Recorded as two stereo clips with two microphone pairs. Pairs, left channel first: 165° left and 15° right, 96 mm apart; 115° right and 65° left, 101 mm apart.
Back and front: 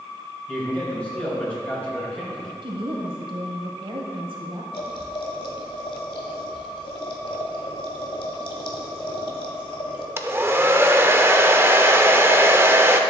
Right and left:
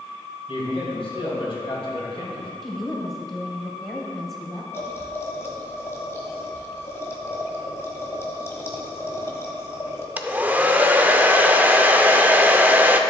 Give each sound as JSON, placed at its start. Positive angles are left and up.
{"t": 0.5, "sound": "a man speaking", "azimuth_deg": -120, "distance_m": 2.5}
{"t": 2.6, "sound": "a woman speaking", "azimuth_deg": -25, "distance_m": 1.8}
{"t": 4.7, "sound": "boiling", "azimuth_deg": 180, "distance_m": 1.1}
{"t": 10.2, "sound": "a hair dryer", "azimuth_deg": 10, "distance_m": 0.5}